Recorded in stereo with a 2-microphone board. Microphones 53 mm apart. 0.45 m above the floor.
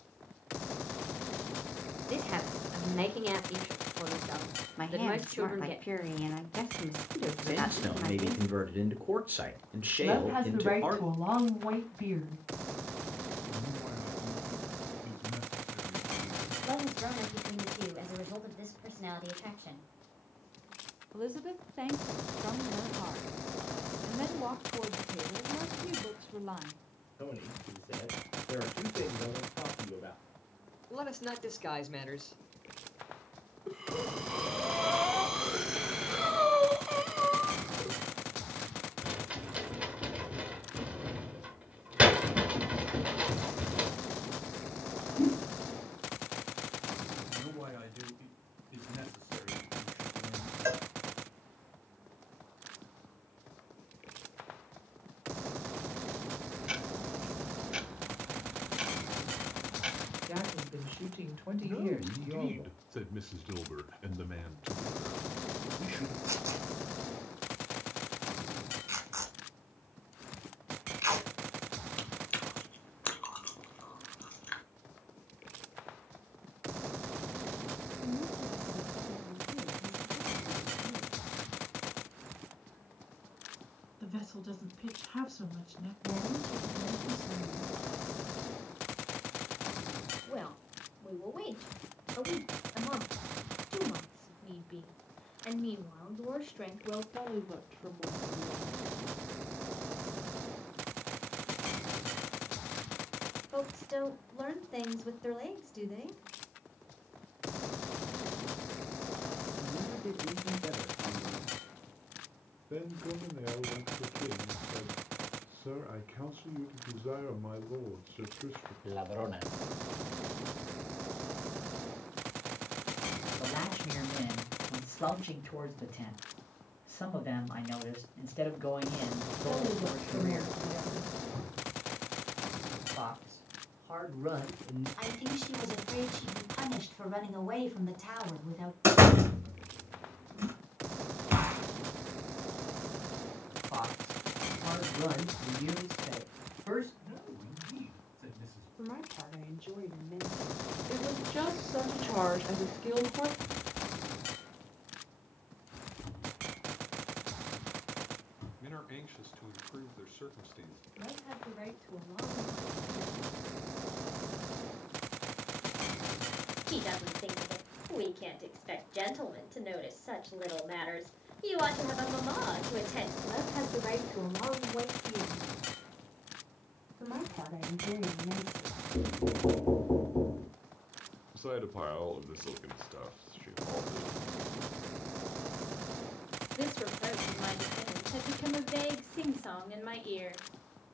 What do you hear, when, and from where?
2.1 s a woman speaking: 30° right (ahead or behind), 1.3 m
4.8 s a woman speaking: 30° left (ahead or behind), 1.1 m
7.4 s a man speaking: 35° right (ahead or behind), 1.2 m
10.0 s a woman speaking: 40° right (ahead or behind), 3.5 m
13.5 s a man speaking: 45° right (ahead or behind), 3.5 m
16.6 s a woman speaking: 50° right (ahead or behind), 1.9 m
21.1 s a woman speaking: 30° right (ahead or behind), 0.8 m
27.2 s a man speaking: 50° left (ahead or behind), 1.9 m
30.9 s a man speaking: 10° left (ahead or behind), 1.0 m
33.7 s breathing: 15° right (ahead or behind), 0.9 m
39.0 s a rattle: 25° right (ahead or behind), 1.2 m
45.2 s a whoosh: 35° left (ahead or behind), 1.2 m
47.3 s a man speaking: 55° right (ahead or behind), 2.5 m
50.6 s a cowbell: 55° right (ahead or behind), 0.6 m
56.6 s ticking: 15° right (ahead or behind), 0.5 m
60.2 s a woman speaking: 40° right (ahead or behind), 1.7 m
61.6 s a man speaking: 10° right (ahead or behind), 0.8 m
66.3 s tearing paper: 65° right (ahead or behind), 1.4 m
72.0 s chewing: 30° left (ahead or behind), 1.1 m
78.0 s a woman speaking: 60° right (ahead or behind), 3 m
84.0 s a woman speaking: centre (ahead or behind), 4 m
86.0 s a woman speaking: 10° left (ahead or behind), 4 m
90.3 s a woman speaking: 10° left (ahead or behind), 1.7 m
97.1 s a woman speaking: 5° right (ahead or behind), 0.9 m
103.5 s a woman speaking: centre (ahead or behind), 1.5 m
109.6 s a man speaking: 25° right (ahead or behind), 1.0 m
112.7 s a man speaking: 40° right (ahead or behind), 1.2 m
118.8 s a man speaking: 25° right (ahead or behind), 0.8 m
123.4 s a man speaking: 35° left (ahead or behind), 2.5 m
129.5 s a woman speaking: 15° right (ahead or behind), 2.5 m
131.3 s a cupboard door: 75° right (ahead or behind), 2.5 m
132.7 s a man speaking: 65° right (ahead or behind), 2 m
135.0 s a man speaking: 5° right (ahead or behind), 4.5 m
138.8 s a door slam: 55° right (ahead or behind), 1.4 m
141.3 s a gunshot: 45° right (ahead or behind), 1.0 m
143.5 s a man speaking: 60° right (ahead or behind), 3 m
147.0 s a man speaking: 70° right (ahead or behind), 4 m
148.8 s a woman speaking: 10° left (ahead or behind), 1.5 m
150.9 s a woman speaking: centre (ahead or behind), 1.6 m
153.4 s a cupboard door: 70° left (ahead or behind), 1.4 m
158.6 s a man speaking: 25° left (ahead or behind), 1.5 m
160.9 s a woman speaking: 10° left (ahead or behind), 3 m
166.7 s a woman speaking: centre (ahead or behind), 1.7 m
173.3 s a woman speaking: 40° left (ahead or behind), 1.1 m
177.0 s a woman speaking: 55° right (ahead or behind), 2 m
178.9 s knocking: 50° left (ahead or behind), 1.5 m
181.3 s a man speaking: 25° right (ahead or behind), 0.9 m
186.6 s a woman speaking: 30° left (ahead or behind), 1.6 m